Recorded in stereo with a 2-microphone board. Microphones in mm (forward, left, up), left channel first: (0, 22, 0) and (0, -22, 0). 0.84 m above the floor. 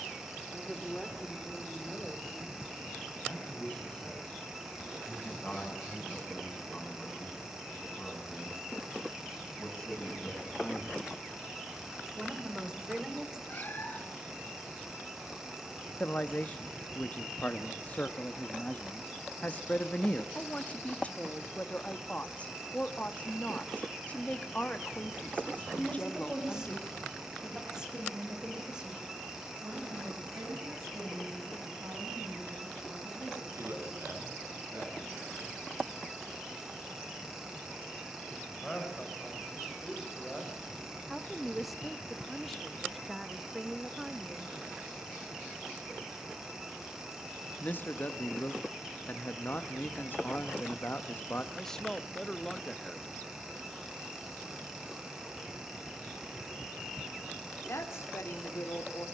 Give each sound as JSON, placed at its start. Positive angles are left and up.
{"t": 0.5, "sound": "a woman speaking", "side_deg": 0, "distance_m": 1.8}
{"t": 3.2, "sound": "a man speaking", "side_deg": 35, "distance_m": 6.5}
{"t": 5.2, "sound": "a man speaking", "side_deg": 15, "distance_m": 9.0}
{"t": 12.2, "sound": "a woman speaking", "side_deg": -15, "distance_m": 3.5}
{"t": 13.5, "sound": "a cat meowing", "side_deg": 40, "distance_m": 3.5}
{"t": 16.0, "sound": "a man speaking", "side_deg": 35, "distance_m": 0.8}
{"t": 20.4, "sound": "a woman speaking", "side_deg": 30, "distance_m": 1.5}
{"t": 25.8, "sound": "a woman speaking", "side_deg": -15, "distance_m": 5.5}
{"t": 29.6, "sound": "a woman speaking", "side_deg": -75, "distance_m": 7.5}
{"t": 33.5, "sound": "a man speaking", "side_deg": -60, "distance_m": 7.0}
{"t": 38.3, "sound": "a man speaking", "side_deg": 5, "distance_m": 4.5}
{"t": 41.1, "sound": "a woman speaking", "side_deg": 0, "distance_m": 1.0}
{"t": 47.6, "sound": "a man speaking", "side_deg": 45, "distance_m": 1.5}
{"t": 51.5, "sound": "a man speaking", "side_deg": 10, "distance_m": 0.8}
{"t": 57.7, "sound": "a woman speaking", "side_deg": 75, "distance_m": 2.0}